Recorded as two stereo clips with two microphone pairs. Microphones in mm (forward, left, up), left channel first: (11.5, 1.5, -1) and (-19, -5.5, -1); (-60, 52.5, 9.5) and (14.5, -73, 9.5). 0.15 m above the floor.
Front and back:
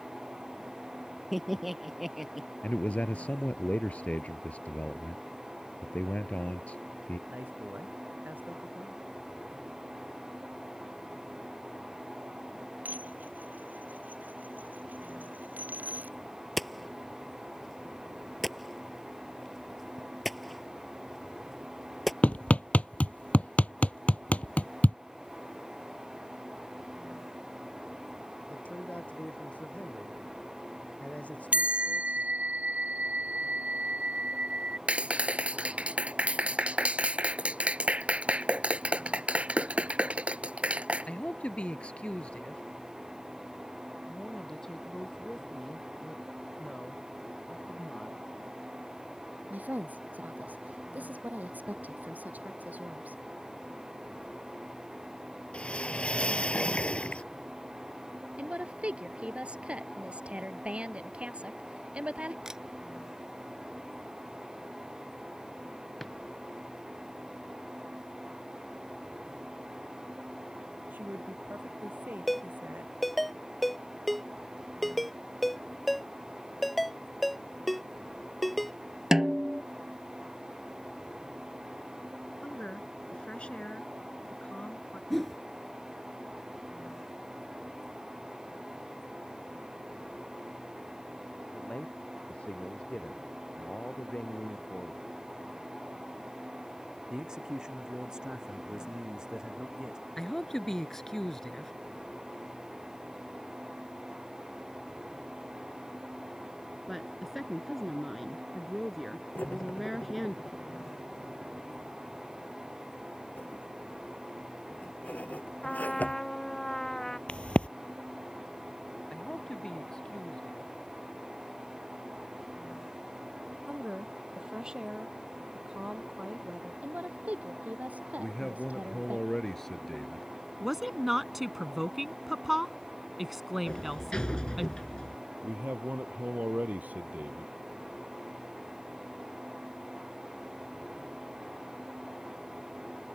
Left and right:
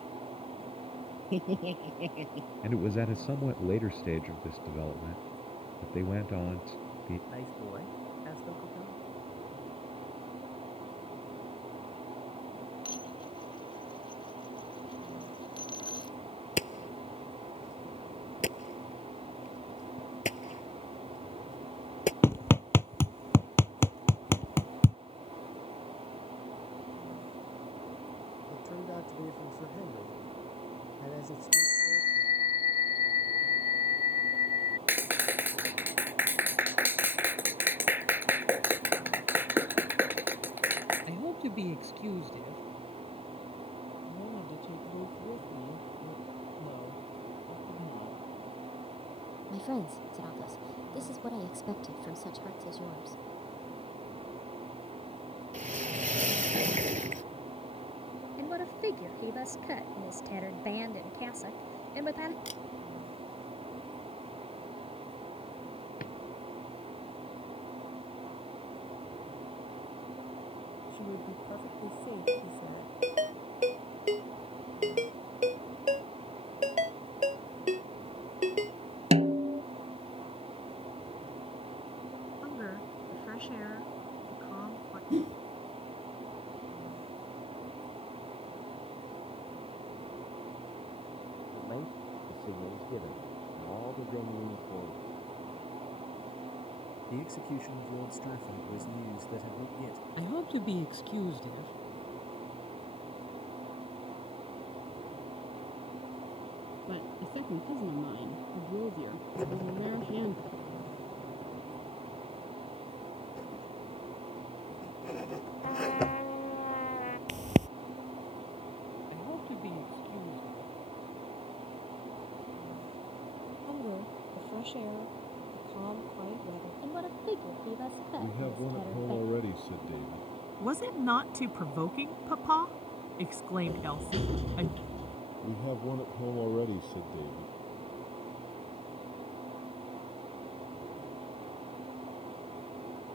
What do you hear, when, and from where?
1.3 s laughter: 85° right
2.6 s a man speaking: 40° left
7.3 s a man speaking: 165° right
12.8 s dishes clattering: straight behind
16.6 s hammering: 100° left
22.2 s hammering: 50° left
28.5 s a man speaking: 50° left
31.5 s a bell: 150° left
34.9 s a clap: 135° right
41.1 s a man speaking: 30° right
44.1 s a woman speaking: 85° left
49.5 s a woman speaking: 150° right
55.5 s a whoosh: 35° right
58.4 s a woman speaking: 125° right
62.5 s a camera shutter: 130° left
66.0 s a drawer: 100° left
70.9 s a woman speaking: 175° left
72.3 s a ringtone: 75° right
79.1 s a snare drum: 100° right
82.4 s a woman speaking: 40° left
85.1 s a whoosh: 75° right
91.5 s a man speaking: 60° left
97.1 s a man speaking: 130° left
100.2 s a man speaking: 85° left
106.9 s a woman speaking: 80° right
109.3 s cutlery clinking: 35° left
115.6 s a trumpet: 90° left
117.3 s a crack: 35° right
119.1 s a man speaking: 80° left
123.7 s a woman speaking: 105° right
126.8 s a woman speaking: 135° right
128.2 s a man speaking: 85° left
130.6 s a woman speaking: 100° right
133.7 s a sliding door: 35° right
135.4 s a man speaking: 175° left